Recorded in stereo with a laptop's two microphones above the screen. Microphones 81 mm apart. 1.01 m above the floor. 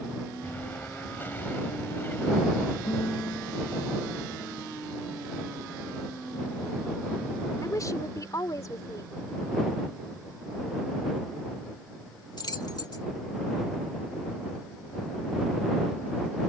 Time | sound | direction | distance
0.4 | an explosion | 25° left (ahead or behind) | ?
2.9 | a guitar | 40° left (ahead or behind) | ?
7.6 | a woman speaking | 45° left (ahead or behind) | ?
12.4 | keys jangling | 65° left (ahead or behind) | ?